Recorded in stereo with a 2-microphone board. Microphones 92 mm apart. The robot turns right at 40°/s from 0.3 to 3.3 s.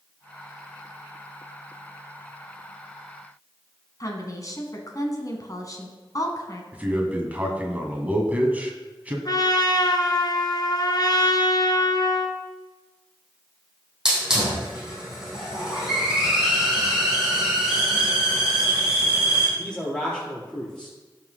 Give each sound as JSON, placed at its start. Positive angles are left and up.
{"t": 4.0, "sound": "a woman speaking", "side_deg": 40, "distance_m": 1.7}
{"t": 6.7, "sound": "a man speaking", "side_deg": -15, "distance_m": 1.8}
{"t": 9.2, "sound": "a trumpet", "side_deg": 50, "distance_m": 1.2}
{"t": 14.1, "sound": "a hiss", "side_deg": -5, "distance_m": 4.5}
{"t": 19.6, "sound": "a man speaking", "side_deg": 10, "distance_m": 4.0}